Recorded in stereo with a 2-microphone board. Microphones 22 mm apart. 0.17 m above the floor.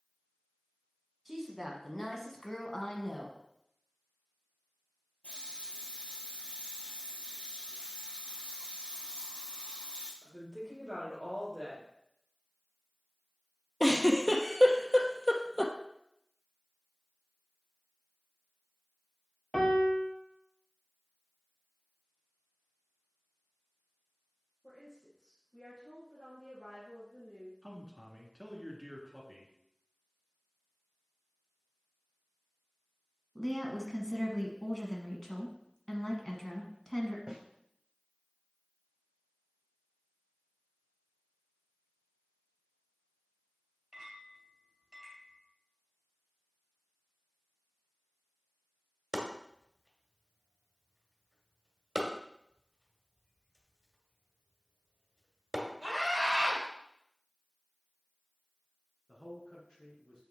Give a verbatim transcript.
She's about the nicest girl I know. I've been thinking about it all day. For instance, we are told that on the arrival of the new... Come, Tommy, tell your dear Cluppy. Leah was considerably older than Rachel, and like Edra, tender. The whole country was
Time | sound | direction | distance
1.2 | a woman speaking | centre (ahead or behind) | 1.2 m
5.2 | a running tap | 65° left (ahead or behind) | 2.5 m
10.2 | a woman speaking | 25° left (ahead or behind) | 3.5 m
13.8 | a giggle | 20° left (ahead or behind) | 0.9 m
19.5 | a piano | 45° left (ahead or behind) | 1.3 m
24.6 | a woman speaking | 30° left (ahead or behind) | 2.5 m
27.6 | a man speaking | 15° right (ahead or behind) | 1.6 m
33.4 | a woman speaking | 25° left (ahead or behind) | 1.4 m
37.3 | a snare drum | 35° right (ahead or behind) | 1.9 m
43.9 | a clink | 20° right (ahead or behind) | 2.5 m
49.1 | chopping | 25° right (ahead or behind) | 1.6 m
55.8 | a scream | 25° left (ahead or behind) | 3.5 m
59.1 | a man speaking | 35° left (ahead or behind) | 2.5 m